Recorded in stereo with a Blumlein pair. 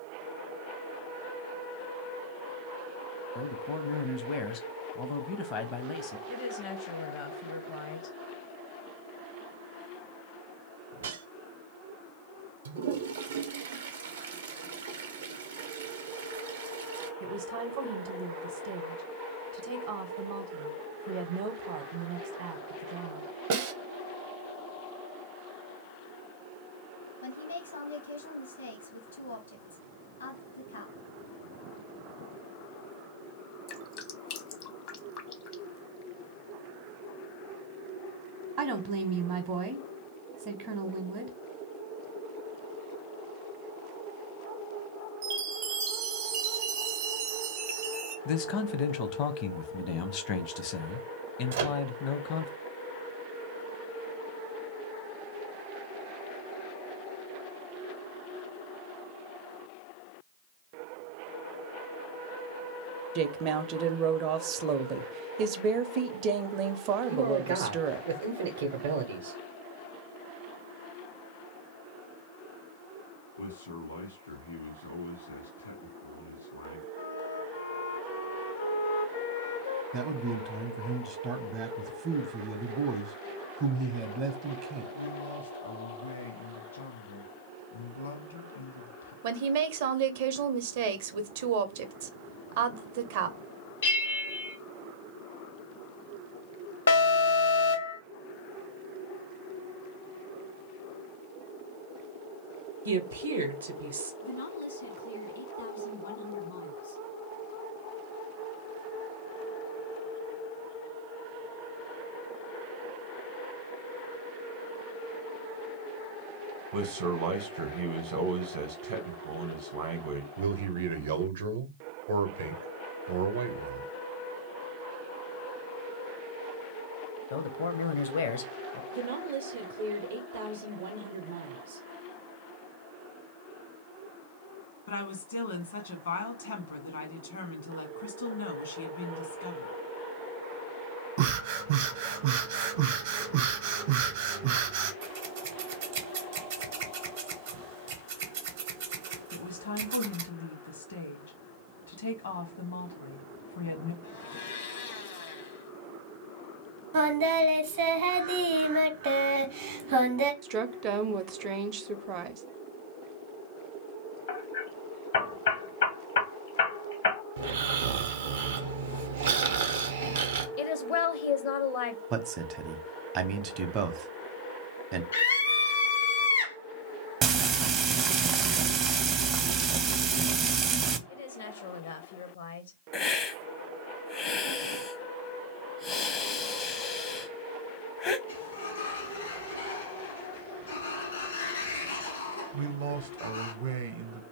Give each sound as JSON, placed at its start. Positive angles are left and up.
{"t": 3.4, "sound": "a man speaking", "azimuth_deg": 35, "distance_m": 0.6}
{"t": 6.3, "sound": "a woman speaking", "azimuth_deg": 50, "distance_m": 0.6}
{"t": 10.9, "sound": "a whoosh", "azimuth_deg": -70, "distance_m": 0.7}
{"t": 12.7, "sound": "a toilet flushing", "azimuth_deg": -65, "distance_m": 0.6}
{"t": 17.2, "sound": "a woman speaking", "azimuth_deg": -60, "distance_m": 0.7}
{"t": 23.5, "sound": "a snare drum", "azimuth_deg": -50, "distance_m": 0.7}
{"t": 27.2, "sound": "a woman speaking", "azimuth_deg": 70, "distance_m": 0.9}
{"t": 33.7, "sound": "dripping", "azimuth_deg": 40, "distance_m": 0.6}
{"t": 38.6, "sound": "a woman speaking", "azimuth_deg": -40, "distance_m": 0.7}
{"t": 45.2, "sound": "a chime", "azimuth_deg": -50, "distance_m": 0.8}
{"t": 48.2, "sound": "a man speaking", "azimuth_deg": 40, "distance_m": 0.6}
{"t": 51.5, "sound": "a microwave", "azimuth_deg": -60, "distance_m": 0.7}
{"t": 63.1, "sound": "a woman speaking", "azimuth_deg": -40, "distance_m": 0.5}
{"t": 67.1, "sound": "a man speaking", "azimuth_deg": -55, "distance_m": 0.6}
{"t": 73.4, "sound": "a man speaking", "azimuth_deg": 70, "distance_m": 1.1}
{"t": 76.9, "sound": "a flute", "azimuth_deg": 70, "distance_m": 0.8}
{"t": 79.9, "sound": "a man speaking", "azimuth_deg": -40, "distance_m": 0.6}
{"t": 84.9, "sound": "a man speaking", "azimuth_deg": 70, "distance_m": 1.0}
{"t": 89.2, "sound": "a woman speaking", "azimuth_deg": -55, "distance_m": 0.6}
{"t": 93.8, "sound": "a bell", "azimuth_deg": 60, "distance_m": 0.8}
{"t": 96.9, "sound": "an alarm", "azimuth_deg": 70, "distance_m": 0.6}
{"t": 102.8, "sound": "a woman speaking", "azimuth_deg": -65, "distance_m": 0.7}
{"t": 104.2, "sound": "a woman speaking", "azimuth_deg": 70, "distance_m": 1.1}
{"t": 116.7, "sound": "a man speaking", "azimuth_deg": -60, "distance_m": 0.8}
{"t": 120.4, "sound": "a man speaking", "azimuth_deg": -60, "distance_m": 0.7}
{"t": 127.3, "sound": "a man speaking", "azimuth_deg": 60, "distance_m": 0.7}
{"t": 128.9, "sound": "a woman speaking", "azimuth_deg": -60, "distance_m": 0.6}
{"t": 134.9, "sound": "a woman speaking", "azimuth_deg": 65, "distance_m": 1.1}
{"t": 141.2, "sound": "breathing", "azimuth_deg": -55, "distance_m": 0.9}
{"t": 145.0, "sound": "scissors", "azimuth_deg": -55, "distance_m": 0.7}
{"t": 149.3, "sound": "a woman speaking", "azimuth_deg": 65, "distance_m": 0.9}
{"t": 154.0, "sound": "a blender", "azimuth_deg": 65, "distance_m": 0.9}
{"t": 156.9, "sound": "singing", "azimuth_deg": -50, "distance_m": 0.9}
{"t": 160.4, "sound": "a woman speaking", "azimuth_deg": -40, "distance_m": 0.5}
{"t": 164.3, "sound": "hammering", "azimuth_deg": 65, "distance_m": 0.8}
{"t": 167.4, "sound": "snoring", "azimuth_deg": -65, "distance_m": 0.5}
{"t": 170.6, "sound": "a woman speaking", "azimuth_deg": 45, "distance_m": 0.5}
{"t": 172.1, "sound": "a man speaking", "azimuth_deg": -35, "distance_m": 0.6}
{"t": 175.1, "sound": "a scream", "azimuth_deg": 70, "distance_m": 1.0}
{"t": 177.2, "sound": "frying", "azimuth_deg": -30, "distance_m": 0.6}
{"t": 181.1, "sound": "a woman speaking", "azimuth_deg": 60, "distance_m": 0.7}
{"t": 182.9, "sound": "a hiss", "azimuth_deg": 25, "distance_m": 0.5}
{"t": 188.3, "sound": "a sliding door", "azimuth_deg": 70, "distance_m": 1.2}
{"t": 192.5, "sound": "a man speaking", "azimuth_deg": -60, "distance_m": 0.8}